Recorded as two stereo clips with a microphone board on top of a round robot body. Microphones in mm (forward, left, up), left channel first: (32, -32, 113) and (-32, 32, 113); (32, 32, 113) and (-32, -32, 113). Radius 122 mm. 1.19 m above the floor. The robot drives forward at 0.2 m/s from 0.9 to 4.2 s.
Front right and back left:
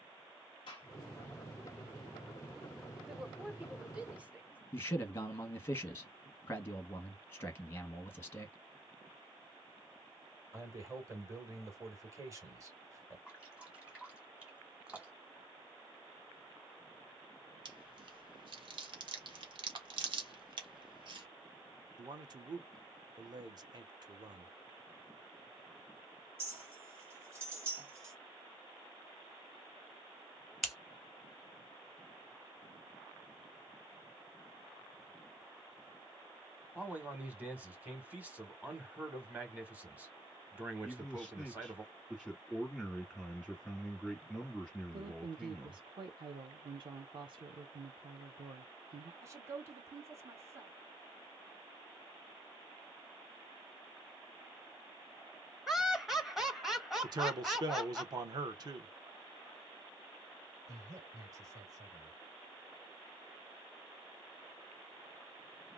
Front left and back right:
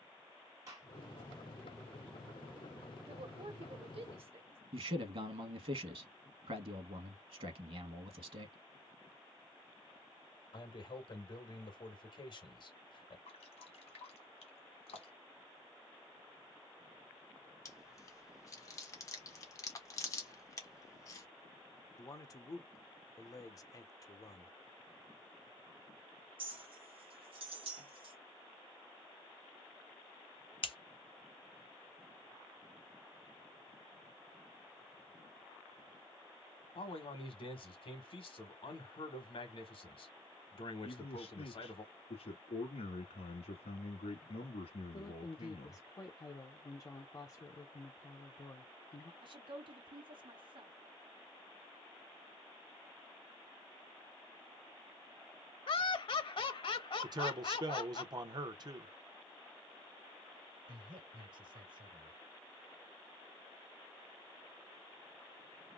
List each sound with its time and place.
0.7 s a gunshot: 80° right, 0.8 m
3.1 s a woman speaking: 145° right, 1.1 m; by 4.6 s 150° right, 1.3 m
4.7 s a man speaking: 110° right, 0.9 m
10.5 s a man speaking: 80° left, 1.8 m
13.3 s dripping: 55° left, 1.5 m
17.6 s chewing: 100° left, 1.0 m
22.0 s a man speaking: 95° left, 0.8 m
26.4 s a clink: 165° right, 1.2 m
30.6 s scissors: 45° left, 1.2 m
36.8 s a man speaking: 60° left, 1.6 m
40.8 s a man speaking: 45° left, 1.4 m
44.9 s a woman speaking: 100° left, 0.5 m
49.2 s a woman speaking: 165° right, 1.2 m
55.7 s laughter: 50° left, 0.7 m
57.0 s a man speaking: straight behind, 0.7 m
60.7 s a man speaking: 175° right, 1.8 m